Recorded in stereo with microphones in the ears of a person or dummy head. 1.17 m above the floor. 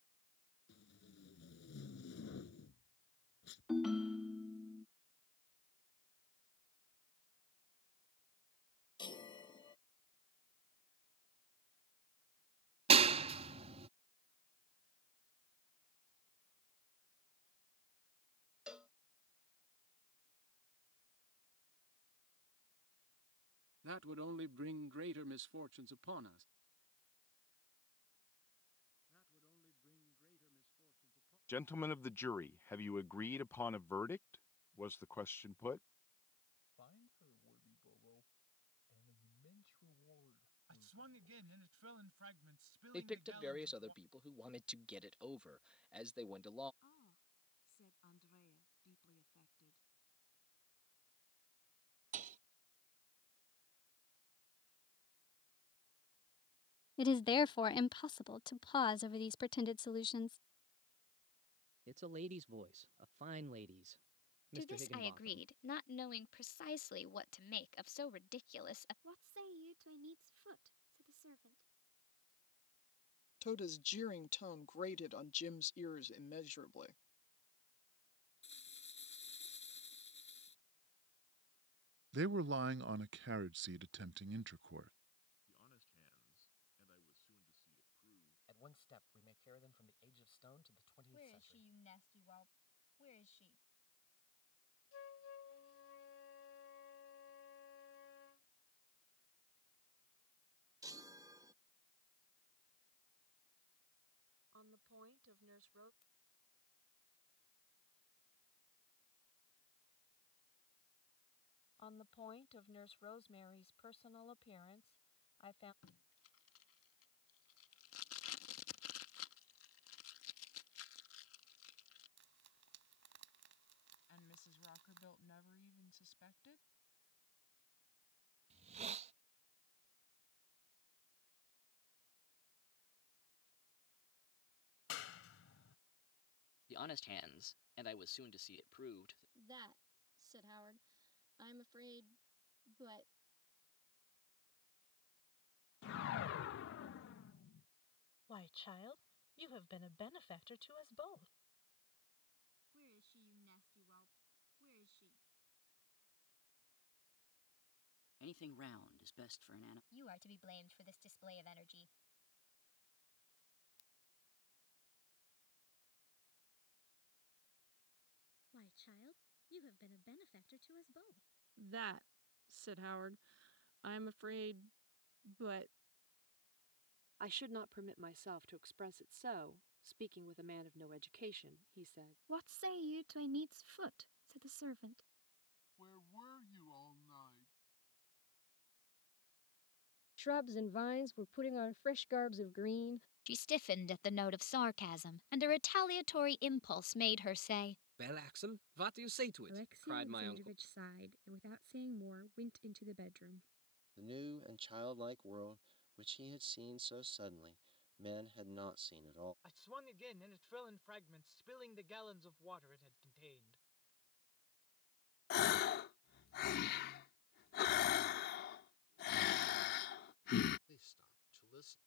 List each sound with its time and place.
0.7 s tape being pulled: 70° left (ahead or behind)
3.7 s a ringtone: centre (ahead or behind)
9.0 s a chime: 25° left (ahead or behind)
12.9 s a clap: 30° right (ahead or behind)
18.7 s a cowbell: 10° right (ahead or behind)
23.8 s a man speaking: 70° right (ahead or behind)
29.1 s a man speaking: 5° left (ahead or behind)
31.5 s a man speaking: 10° left (ahead or behind)
36.8 s a man speaking: 75° left (ahead or behind)
40.7 s a man speaking: 85° right
42.9 s a man speaking: centre (ahead or behind)
46.8 s a woman speaking: 55° left (ahead or behind)
52.1 s a thud: 40° right (ahead or behind)
57.0 s a woman speaking: 25° left (ahead or behind)
61.9 s a man speaking: 40° right (ahead or behind)
64.5 s a woman speaking: 55° left (ahead or behind)
69.0 s a woman speaking: 85° right
73.4 s a woman speaking: 45° left (ahead or behind)
78.4 s a rattle: 35° left (ahead or behind)
82.1 s a man speaking: 60° right (ahead or behind)
85.5 s a man speaking: 45° left (ahead or behind)
88.5 s a man speaking: 30° left (ahead or behind)
91.1 s a woman speaking: 40° left (ahead or behind)
94.9 s a flute: 80° left
100.8 s a chime: 20° right (ahead or behind)
104.5 s a woman speaking: 85° right
106.0 s a ringtone: 50° left (ahead or behind)
111.8 s a woman speaking: 35° left (ahead or behind)
115.8 s tape being pulled: 75° left (ahead or behind)
122.2 s frying: 75° right (ahead or behind)
124.1 s a woman speaking: 90° left
128.5 s a hiss: 35° right (ahead or behind)
134.9 s a clap: 80° left
136.7 s a man speaking: 55° left (ahead or behind)
139.3 s a woman speaking: 20° right (ahead or behind)
145.8 s a whoosh: 70° left (ahead or behind)
148.3 s a woman speaking: 30° left (ahead or behind)
152.7 s a woman speaking: 65° right (ahead or behind)
158.2 s a man speaking: 85° left
159.9 s a woman speaking: 45° left (ahead or behind)
163.8 s a ringtone: 70° left (ahead or behind)
168.5 s a woman speaking: 60° left (ahead or behind)
171.6 s a woman speaking: 70° right (ahead or behind)
177.2 s a woman speaking: 50° right (ahead or behind)
182.3 s a woman speaking: 75° right (ahead or behind)
185.8 s a man speaking: 25° left (ahead or behind)
190.2 s a woman speaking: 45° left (ahead or behind)
193.3 s a woman speaking: 55° left (ahead or behind)
198.0 s a man speaking: 55° right (ahead or behind)
199.5 s a woman speaking: 60° right (ahead or behind)
204.0 s a man speaking: 30° right (ahead or behind)
209.4 s a man speaking: centre (ahead or behind)
215.3 s a gasp: 50° left (ahead or behind)
220.7 s a man speaking: 80° left